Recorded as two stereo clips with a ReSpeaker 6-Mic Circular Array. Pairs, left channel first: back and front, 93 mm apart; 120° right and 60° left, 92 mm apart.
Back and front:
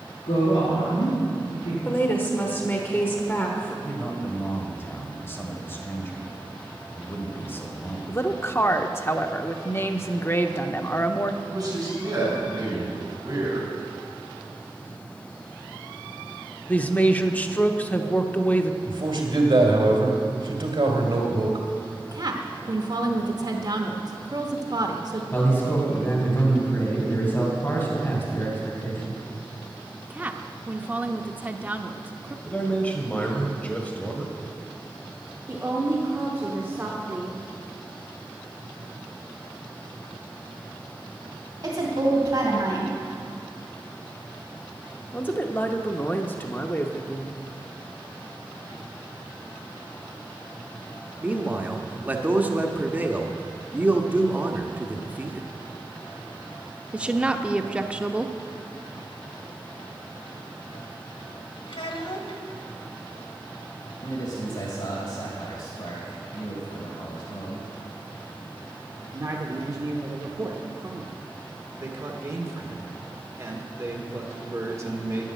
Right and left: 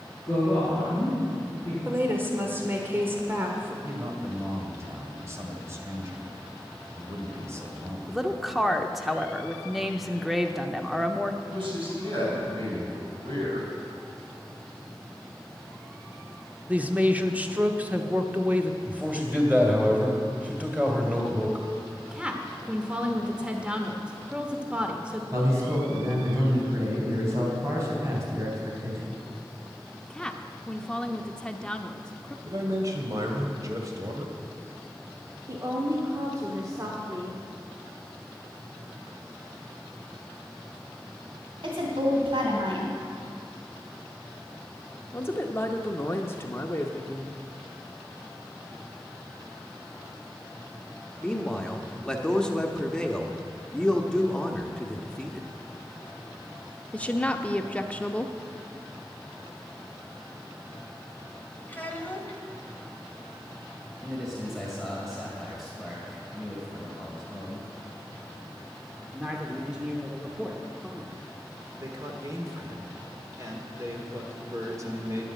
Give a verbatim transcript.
Go on. Hippolytus must make haste back. You've not been long in town for some of the stranger. It wouldn't be so long. The little cards, however, with names engraved on them, are a more... This is, yeah, weird. These measured strokes have worked away the... Before she did that, however, she took out her notebook. A cat, when falling with its head downwards, curls its body so... While he spoke with them, the only prey, the result far surpassed their expectations. A cat, when falling with its head downwards, did I mention Myron, Jeff's daughter? He only called to her softly. It's an old plan of mine. One's a bit light at the loins, to my way of thinking. Meanwhile, let those who have prevailed yield due honor to the defeated. It should not be objectionable. In the distance I saw the sapphire spark, I knew it was home. Neither the engineer nor the report. They caught game from it, and they left birds and made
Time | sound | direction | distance
0.3 | a woman speaking | 160° left | 5 m
1.9 | a woman speaking | 120° left | 1.3 m
3.8 | a man speaking | 115° left | 1.8 m
8.1 | a woman speaking | 145° left | 0.8 m
11.4 | a man speaking | 40° left | 5.5 m
16.7 | a man speaking | 120° left | 0.9 m
18.9 | a man speaking | 15° right | 2.5 m
22.0 | a woman speaking | 15° right | 1.1 m
25.3 | a man speaking | 115° left | 3.5 m
30.0 | a woman speaking | 50° right | 0.8 m
32.5 | a man speaking | 105° left | 1.9 m
35.5 | a woman speaking | 45° left | 1.4 m
41.6 | a woman speaking | 45° left | 2.5 m
45.1 | a man speaking | 140° right | 0.7 m
51.2 | a man speaking | 45° right | 1.0 m
56.9 | a woman speaking | 60° right | 0.7 m
61.7 | a child speaking | 170° left | 1.6 m
64.0 | a man speaking | 150° left | 2.5 m
69.1 | a man speaking | 15° right | 0.9 m
71.8 | a man speaking | 30° left | 1.6 m